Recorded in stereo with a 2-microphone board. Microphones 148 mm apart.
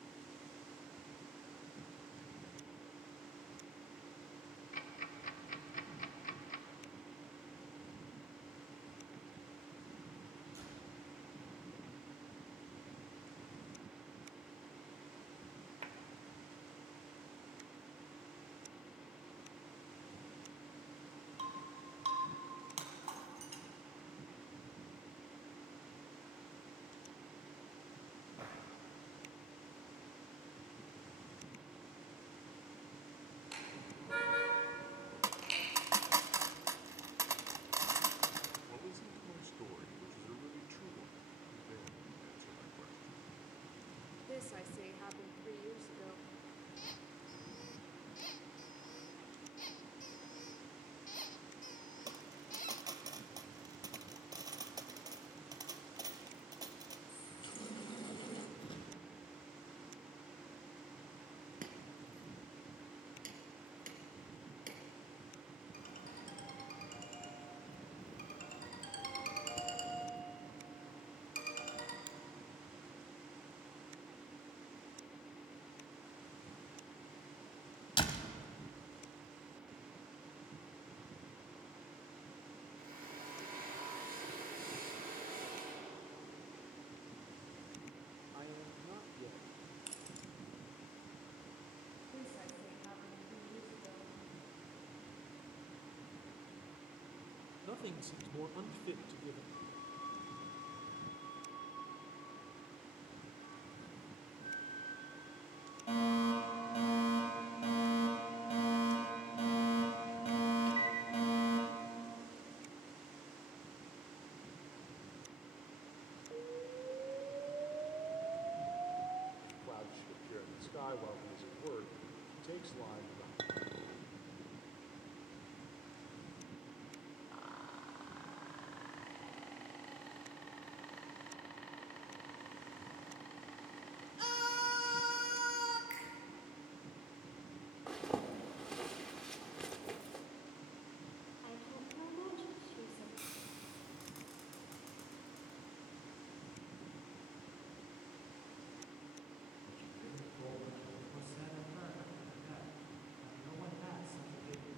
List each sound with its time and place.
4.7 s ticking: 65° left (ahead or behind), 1.0 m
10.6 s a door slam: 20° right (ahead or behind), 8.5 m
15.8 s a clap: 50° right (ahead or behind), 1.6 m
21.4 s breaking glass: 50° right (ahead or behind), 2.5 m
28.4 s a door slam: 20° right (ahead or behind), 9.5 m
33.5 s a car horn: centre (ahead or behind), 8.5 m
35.2 s a dropped coin: 20° right (ahead or behind), 0.8 m
38.7 s a man speaking: 15° right (ahead or behind), 1.1 m
44.3 s a woman speaking: 5° right (ahead or behind), 0.9 m
46.8 s a squeak: 65° left (ahead or behind), 0.6 m
52.1 s a dropped coin: 25° right (ahead or behind), 1.3 m
57.1 s a running tap: 35° left (ahead or behind), 1.5 m
58.6 s a whoosh: 35° left (ahead or behind), 3 m
61.6 s chopping: 70° right (ahead or behind), 2 m
65.7 s a ringtone: 75° left (ahead or behind), 2.5 m
72.1 s a finger snap: 30° right (ahead or behind), 0.8 m
78.0 s a door slam: 35° left (ahead or behind), 1.5 m
82.8 s a drill: 80° right, 8 m
88.3 s a man speaking: 30° right (ahead or behind), 1.0 m
89.9 s keys jangling: 45° left (ahead or behind), 1.4 m
92.1 s a woman speaking: 15° left (ahead or behind), 2.5 m
97.6 s a man speaking: 35° right (ahead or behind), 1.1 m
99.5 s a flute: 70° left (ahead or behind), 3.5 m
105.9 s a fire alarm: 45° left (ahead or behind), 4.5 m
110.7 s a microwave: 35° right (ahead or behind), 3 m
116.3 s an explosion: 25° right (ahead or behind), 0.7 m
119.4 s a man speaking: 30° left (ahead or behind), 1.3 m
123.4 s a clink: 40° right (ahead or behind), 0.6 m
127.3 s a rattle: 10° left (ahead or behind), 2.5 m
134.2 s a scream: 35° right (ahead or behind), 1.0 m
135.9 s a finger snap: 55° left (ahead or behind), 7 m
137.9 s a zipper: 5° left (ahead or behind), 1.5 m
141.4 s a woman speaking: 40° left (ahead or behind), 1.8 m
143.2 s frying: centre (ahead or behind), 5 m
149.7 s a man speaking: 70° left (ahead or behind), 6 m
151.0 s a man speaking: 15° right (ahead or behind), 4.5 m